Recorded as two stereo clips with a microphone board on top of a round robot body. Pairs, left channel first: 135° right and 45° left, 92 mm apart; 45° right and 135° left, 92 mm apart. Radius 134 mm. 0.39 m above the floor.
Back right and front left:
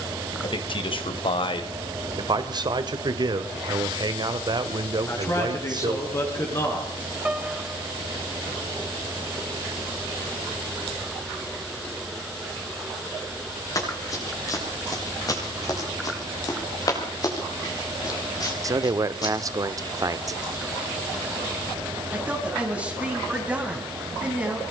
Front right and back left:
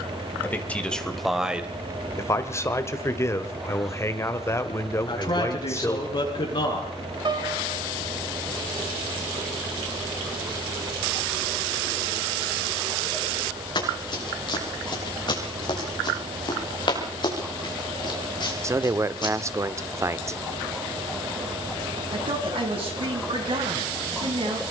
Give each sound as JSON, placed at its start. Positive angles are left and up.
{"t": 0.4, "sound": "a man speaking", "azimuth_deg": -115, "distance_m": 3.0}
{"t": 2.2, "sound": "a man speaking", "azimuth_deg": 10, "distance_m": 1.8}
{"t": 5.1, "sound": "a man speaking", "azimuth_deg": -80, "distance_m": 8.5}
{"t": 7.2, "sound": "a piano", "azimuth_deg": 120, "distance_m": 1.4}
{"t": 13.8, "sound": "running footsteps", "azimuth_deg": -85, "distance_m": 9.0}
{"t": 18.6, "sound": "a man speaking", "azimuth_deg": 85, "distance_m": 1.2}
{"t": 22.1, "sound": "a man speaking", "azimuth_deg": 120, "distance_m": 5.5}